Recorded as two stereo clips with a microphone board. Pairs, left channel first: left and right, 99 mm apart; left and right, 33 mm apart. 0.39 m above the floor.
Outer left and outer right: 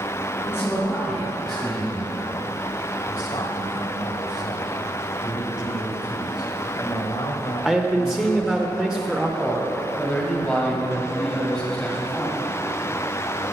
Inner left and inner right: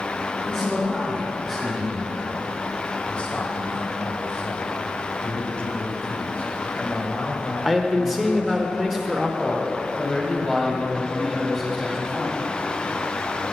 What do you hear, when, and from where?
0.4 s a man speaking: 25° left (ahead or behind), 2.5 m; by 2.3 s 15° right (ahead or behind), 2.5 m
3.1 s a man speaking: 45° left (ahead or behind), 2 m
7.7 s a man speaking: 5° right (ahead or behind), 0.8 m
9.4 s a man speaking: 10° left (ahead or behind), 2.5 m